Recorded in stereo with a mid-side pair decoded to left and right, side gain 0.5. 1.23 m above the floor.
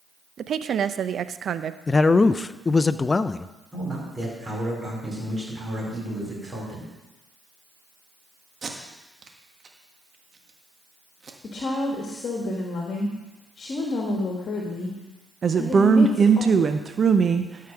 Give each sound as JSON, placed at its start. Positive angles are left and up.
{"t": 0.4, "sound": "a woman speaking", "azimuth_deg": -50, "distance_m": 0.6}
{"t": 1.9, "sound": "a man speaking", "azimuth_deg": 25, "distance_m": 0.5}
{"t": 3.7, "sound": "a man speaking", "azimuth_deg": -30, "distance_m": 4.5}
{"t": 8.6, "sound": "tape being pulled", "azimuth_deg": -40, "distance_m": 1.6}
{"t": 11.4, "sound": "a woman speaking", "azimuth_deg": 50, "distance_m": 1.5}
{"t": 15.4, "sound": "a woman speaking", "azimuth_deg": -35, "distance_m": 0.6}